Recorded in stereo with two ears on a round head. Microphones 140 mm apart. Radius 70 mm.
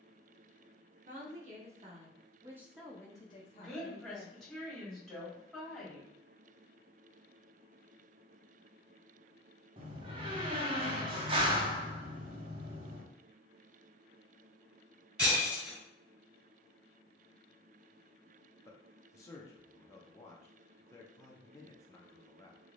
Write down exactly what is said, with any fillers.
proudly gave a sign, which so went to Dick's heart that Good he said, Presbyterians don't fight. But the surgeon, who held the watch, declared five minutes not to overlap.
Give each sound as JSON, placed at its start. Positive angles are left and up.
{"t": 1.1, "sound": "a woman speaking", "side_deg": -55, "distance_m": 1.2}
{"t": 3.6, "sound": "a woman speaking", "side_deg": 0, "distance_m": 1.7}
{"t": 9.8, "sound": "a door slam", "side_deg": -35, "distance_m": 0.7}
{"t": 15.2, "sound": "breaking glass", "side_deg": -5, "distance_m": 1.6}
{"t": 18.6, "sound": "a man speaking", "side_deg": 20, "distance_m": 0.5}